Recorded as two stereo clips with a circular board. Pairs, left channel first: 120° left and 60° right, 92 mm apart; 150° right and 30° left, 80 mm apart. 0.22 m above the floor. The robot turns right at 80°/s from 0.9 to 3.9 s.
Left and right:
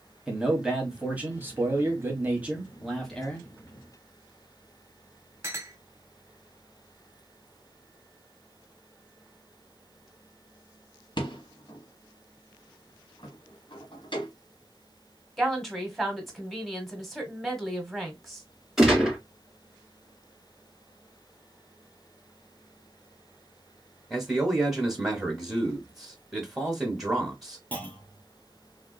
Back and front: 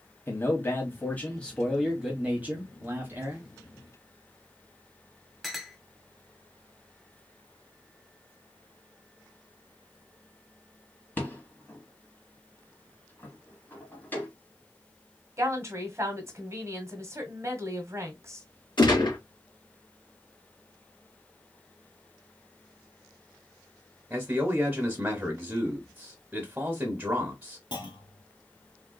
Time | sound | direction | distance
0.3 | a man speaking | 130° right | 1.0 m
5.4 | a clink | 60° right | 0.6 m
11.2 | a rattle | 145° left | 1.6 m
15.4 | a woman speaking | 30° left | 1.3 m
18.8 | a gunshot | 145° right | 2 m
24.1 | a man speaking | 20° left | 1.0 m
27.7 | a clunk | 170° right | 1.0 m